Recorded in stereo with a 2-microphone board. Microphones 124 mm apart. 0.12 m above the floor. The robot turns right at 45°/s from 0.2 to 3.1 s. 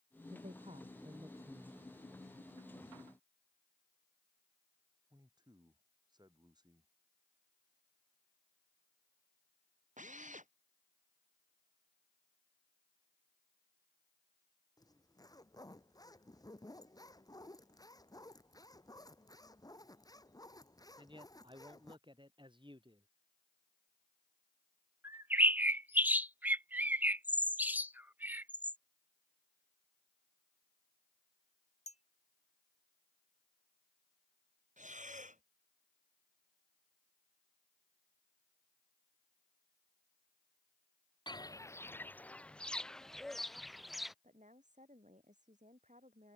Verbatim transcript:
"Twenty-two," said Lucy. And yet I won't look at it as you do. But now suddenly, as Suzanne prattled Mary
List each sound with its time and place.
0.3 s a woman speaking: 70° right; by 1.8 s 5° right
5.1 s a man speaking: 35° right (ahead or behind)
10.0 s a drill: 85° right
14.8 s a zipper: 30° left (ahead or behind)
21.0 s a man speaking: 40° right (ahead or behind)
25.0 s a bird: 15° right (ahead or behind)
31.9 s a clink: 60° left (ahead or behind)
34.8 s breathing: 85° right
41.3 s footsteps: 35° left (ahead or behind); by 44.1 s centre (ahead or behind)
44.2 s a woman speaking: 80° right